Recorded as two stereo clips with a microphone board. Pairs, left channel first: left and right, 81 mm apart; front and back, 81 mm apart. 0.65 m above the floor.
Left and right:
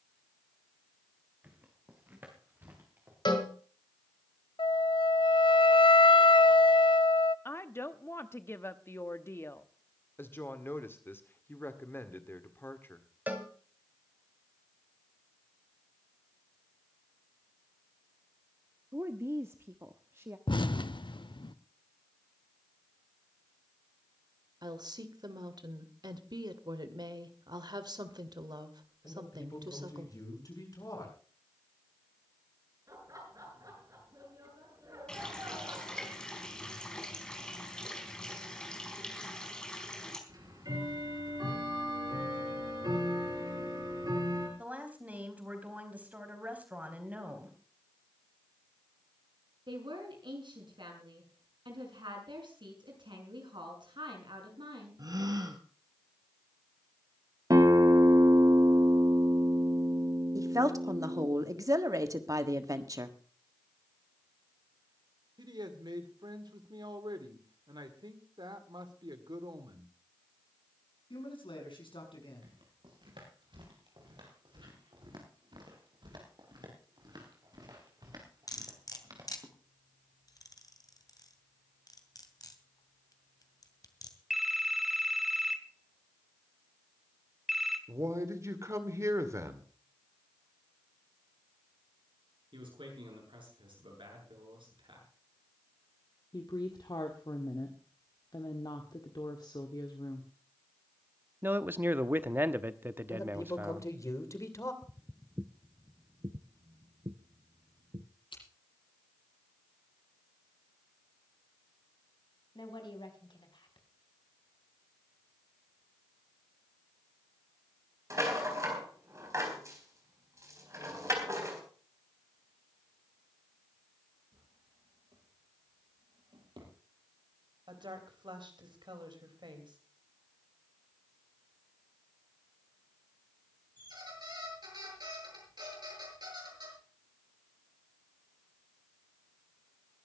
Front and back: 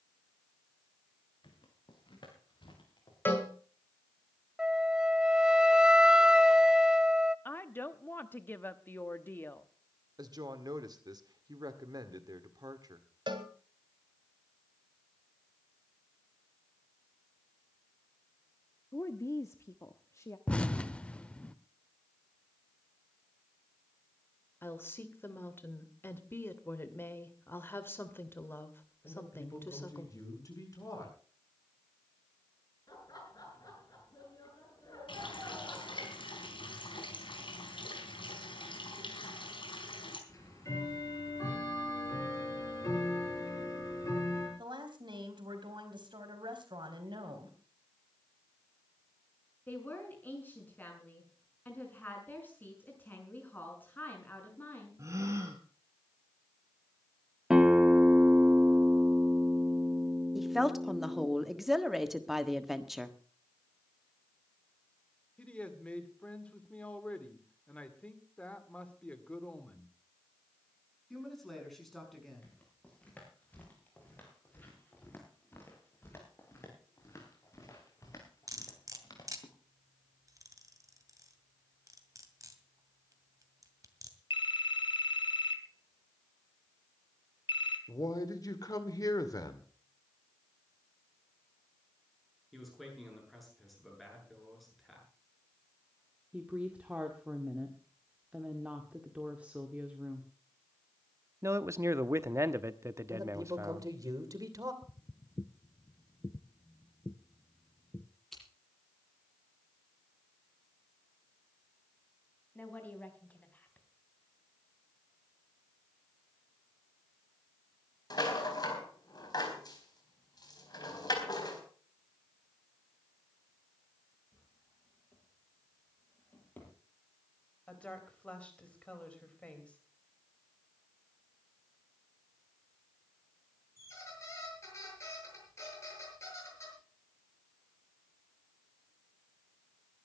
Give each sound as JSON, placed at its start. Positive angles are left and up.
{"t": 1.4, "sound": "footsteps", "azimuth_deg": -20, "distance_m": 3.5}
{"t": 3.2, "sound": "a cowbell", "azimuth_deg": 65, "distance_m": 3.0}
{"t": 4.6, "sound": "a flute", "azimuth_deg": 100, "distance_m": 0.5}
{"t": 7.5, "sound": "a woman speaking", "azimuth_deg": 50, "distance_m": 0.9}
{"t": 10.2, "sound": "a woman speaking", "azimuth_deg": 150, "distance_m": 1.8}
{"t": 13.3, "sound": "a cowbell", "azimuth_deg": -160, "distance_m": 2.0}
{"t": 18.9, "sound": "a woman speaking", "azimuth_deg": -40, "distance_m": 0.9}
{"t": 20.5, "sound": "an explosion", "azimuth_deg": 75, "distance_m": 0.7}
{"t": 24.6, "sound": "a woman speaking", "azimuth_deg": -65, "distance_m": 2.0}
{"t": 29.0, "sound": "a man speaking", "azimuth_deg": 50, "distance_m": 8.5}
{"t": 32.9, "sound": "laughter", "azimuth_deg": -45, "distance_m": 8.5}
{"t": 35.1, "sound": "a running tap", "azimuth_deg": 10, "distance_m": 4.0}
{"t": 40.3, "sound": "ticking", "azimuth_deg": -50, "distance_m": 5.5}
{"t": 44.6, "sound": "a woman speaking", "azimuth_deg": -160, "distance_m": 3.5}
{"t": 49.7, "sound": "a woman speaking", "azimuth_deg": -70, "distance_m": 6.0}
{"t": 55.0, "sound": "a gasp", "azimuth_deg": -125, "distance_m": 2.5}
{"t": 57.5, "sound": "a guitar", "azimuth_deg": -105, "distance_m": 1.5}
{"t": 60.4, "sound": "a woman speaking", "azimuth_deg": -95, "distance_m": 1.5}
{"t": 65.4, "sound": "a man speaking", "azimuth_deg": -75, "distance_m": 2.0}
{"t": 71.1, "sound": "a man speaking", "azimuth_deg": 85, "distance_m": 6.5}
{"t": 72.4, "sound": "footsteps", "azimuth_deg": -75, "distance_m": 7.0}
{"t": 78.5, "sound": "cutlery clinking", "azimuth_deg": 130, "distance_m": 2.5}
{"t": 84.3, "sound": "a phone ringing", "azimuth_deg": 0, "distance_m": 2.5}
{"t": 87.9, "sound": "a man speaking", "azimuth_deg": -40, "distance_m": 2.0}
{"t": 92.5, "sound": "a man speaking", "azimuth_deg": -90, "distance_m": 8.5}
{"t": 96.3, "sound": "a woman speaking", "azimuth_deg": 105, "distance_m": 1.7}
{"t": 101.4, "sound": "a man speaking", "azimuth_deg": -140, "distance_m": 0.9}
{"t": 103.1, "sound": "a man speaking", "azimuth_deg": 140, "distance_m": 2.5}
{"t": 104.8, "sound": "footsteps", "azimuth_deg": 25, "distance_m": 0.8}
{"t": 108.3, "sound": "scissors", "azimuth_deg": 85, "distance_m": 9.0}
{"t": 112.5, "sound": "a woman speaking", "azimuth_deg": 70, "distance_m": 4.0}
{"t": 118.1, "sound": "a rattle", "azimuth_deg": -35, "distance_m": 4.0}
{"t": 124.3, "sound": "a drawer", "azimuth_deg": -65, "distance_m": 6.0}
{"t": 127.7, "sound": "a woman speaking", "azimuth_deg": -75, "distance_m": 4.0}
{"t": 133.8, "sound": "a squeak", "azimuth_deg": -55, "distance_m": 7.0}